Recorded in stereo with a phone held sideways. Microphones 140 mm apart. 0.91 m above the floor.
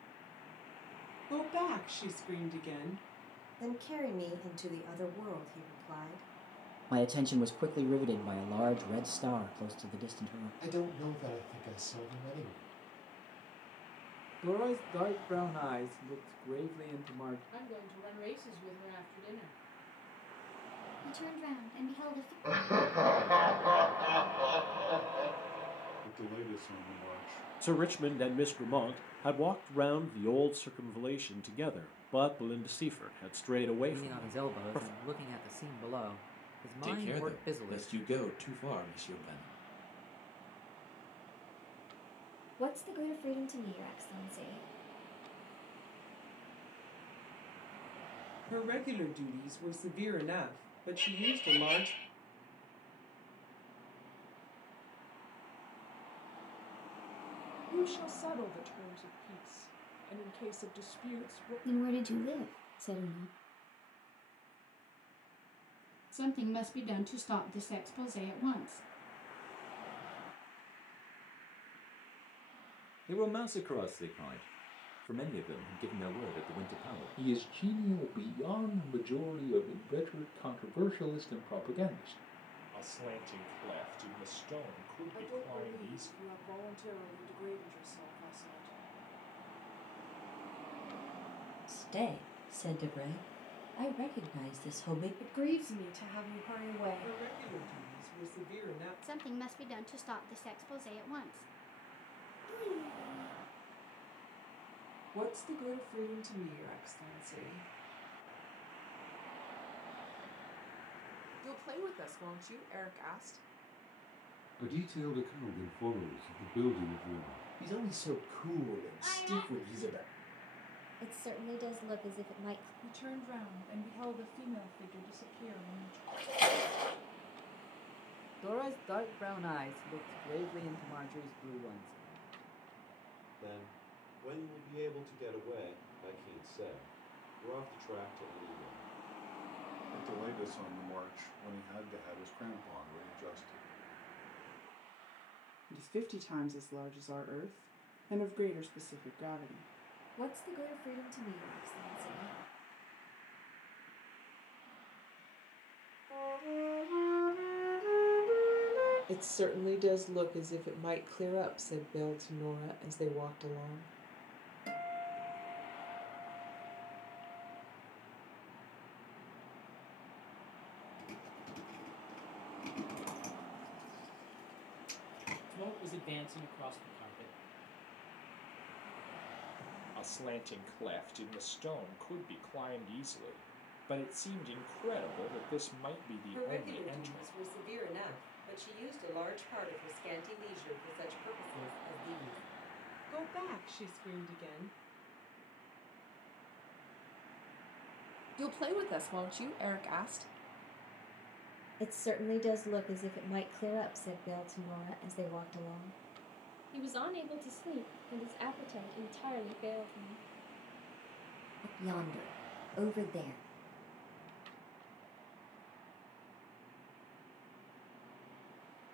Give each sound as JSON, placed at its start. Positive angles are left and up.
{"t": 1.3, "sound": "a woman speaking", "side_deg": 65, "distance_m": 1.8}
{"t": 3.6, "sound": "a woman speaking", "side_deg": -25, "distance_m": 1.5}
{"t": 6.9, "sound": "a man speaking", "side_deg": -30, "distance_m": 0.7}
{"t": 10.6, "sound": "a man speaking", "side_deg": 60, "distance_m": 1.9}
{"t": 14.4, "sound": "a man speaking", "side_deg": 0, "distance_m": 1.0}
{"t": 17.5, "sound": "a woman speaking", "side_deg": 80, "distance_m": 1.8}
{"t": 21.0, "sound": "a woman speaking", "side_deg": 70, "distance_m": 1.6}
{"t": 22.4, "sound": "laughter", "side_deg": -20, "distance_m": 1.8}
{"t": 26.0, "sound": "a man speaking", "side_deg": 75, "distance_m": 2.0}
{"t": 27.6, "sound": "a man speaking", "side_deg": 15, "distance_m": 0.5}
{"t": 33.9, "sound": "a man speaking", "side_deg": -15, "distance_m": 0.5}
{"t": 36.8, "sound": "a man speaking", "side_deg": 50, "distance_m": 1.0}
{"t": 42.6, "sound": "a woman speaking", "side_deg": 45, "distance_m": 1.2}
{"t": 48.5, "sound": "a woman speaking", "side_deg": -70, "distance_m": 1.3}
{"t": 51.0, "sound": "laughter", "side_deg": 75, "distance_m": 1.3}
{"t": 57.7, "sound": "a woman speaking", "side_deg": 45, "distance_m": 0.9}
{"t": 61.6, "sound": "a woman speaking", "side_deg": 40, "distance_m": 0.9}
{"t": 66.1, "sound": "a woman speaking", "side_deg": 50, "distance_m": 1.8}
{"t": 73.1, "sound": "a man speaking", "side_deg": 15, "distance_m": 0.7}
{"t": 77.2, "sound": "a man speaking", "side_deg": 35, "distance_m": 1.2}
{"t": 82.7, "sound": "a man speaking", "side_deg": -65, "distance_m": 0.9}
{"t": 85.1, "sound": "a woman speaking", "side_deg": 65, "distance_m": 2.0}
{"t": 91.7, "sound": "a woman speaking", "side_deg": 60, "distance_m": 1.6}
{"t": 95.2, "sound": "a woman speaking", "side_deg": 65, "distance_m": 2.0}
{"t": 97.0, "sound": "a woman speaking", "side_deg": 85, "distance_m": 3.0}
{"t": 99.0, "sound": "a woman speaking", "side_deg": 5, "distance_m": 0.8}
{"t": 102.5, "sound": "a child speaking", "side_deg": 55, "distance_m": 1.0}
{"t": 105.1, "sound": "a woman speaking", "side_deg": -65, "distance_m": 1.7}
{"t": 111.4, "sound": "a woman speaking", "side_deg": -25, "distance_m": 0.9}
{"t": 114.6, "sound": "a man speaking", "side_deg": 45, "distance_m": 1.5}
{"t": 117.6, "sound": "a man speaking", "side_deg": -55, "distance_m": 1.1}
{"t": 119.0, "sound": "a child speaking", "side_deg": 45, "distance_m": 1.0}
{"t": 121.0, "sound": "a woman speaking", "side_deg": -35, "distance_m": 0.8}
{"t": 122.8, "sound": "a woman speaking", "side_deg": -15, "distance_m": 1.4}
{"t": 126.1, "sound": "a splash", "side_deg": 70, "distance_m": 3.5}
{"t": 128.4, "sound": "a man speaking", "side_deg": 5, "distance_m": 0.6}
{"t": 133.4, "sound": "a man speaking", "side_deg": -45, "distance_m": 1.9}
{"t": 139.9, "sound": "a man speaking", "side_deg": -30, "distance_m": 1.8}
{"t": 145.7, "sound": "a woman speaking", "side_deg": -50, "distance_m": 1.4}
{"t": 150.2, "sound": "a woman speaking", "side_deg": 65, "distance_m": 1.0}
{"t": 156.1, "sound": "a flute", "side_deg": -30, "distance_m": 1.6}
{"t": 159.1, "sound": "a woman speaking", "side_deg": -45, "distance_m": 0.9}
{"t": 164.7, "sound": "a guitar", "side_deg": -80, "distance_m": 1.1}
{"t": 171.0, "sound": "chewing", "side_deg": 80, "distance_m": 3.0}
{"t": 175.5, "sound": "a man speaking", "side_deg": 65, "distance_m": 1.6}
{"t": 179.9, "sound": "a man speaking", "side_deg": 50, "distance_m": 0.8}
{"t": 186.3, "sound": "a woman speaking", "side_deg": -70, "distance_m": 1.7}
{"t": 193.1, "sound": "a woman speaking", "side_deg": -5, "distance_m": 0.8}
{"t": 198.4, "sound": "a woman speaking", "side_deg": -35, "distance_m": 0.7}
{"t": 201.8, "sound": "a woman speaking", "side_deg": 45, "distance_m": 1.0}
{"t": 206.7, "sound": "a woman speaking", "side_deg": -45, "distance_m": 1.0}
{"t": 211.6, "sound": "a woman speaking", "side_deg": -25, "distance_m": 1.1}